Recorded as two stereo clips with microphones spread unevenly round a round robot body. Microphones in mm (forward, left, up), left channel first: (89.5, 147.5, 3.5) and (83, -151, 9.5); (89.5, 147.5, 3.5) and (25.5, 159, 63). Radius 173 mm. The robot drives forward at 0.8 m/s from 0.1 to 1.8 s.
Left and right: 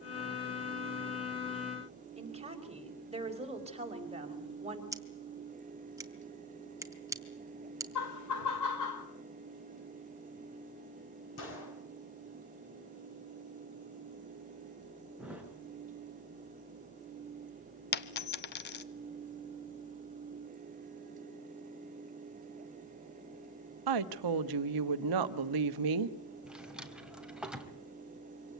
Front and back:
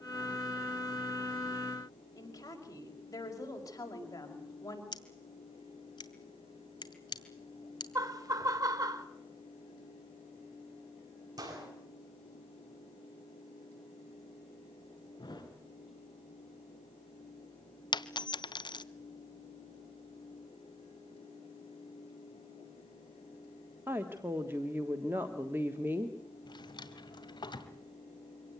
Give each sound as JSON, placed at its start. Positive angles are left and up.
{"t": 2.1, "sound": "a woman speaking", "azimuth_deg": -20, "distance_m": 5.5}
{"t": 4.9, "sound": "scissors", "azimuth_deg": -10, "distance_m": 2.5}
{"t": 8.0, "sound": "laughter", "azimuth_deg": 130, "distance_m": 3.0}
{"t": 11.4, "sound": "a gunshot", "azimuth_deg": 145, "distance_m": 9.5}
{"t": 15.2, "sound": "a thud", "azimuth_deg": -5, "distance_m": 5.0}
{"t": 17.9, "sound": "a dropped coin", "azimuth_deg": 45, "distance_m": 1.0}
{"t": 23.9, "sound": "a woman speaking", "azimuth_deg": -100, "distance_m": 1.2}
{"t": 26.5, "sound": "a drawer", "azimuth_deg": -5, "distance_m": 2.5}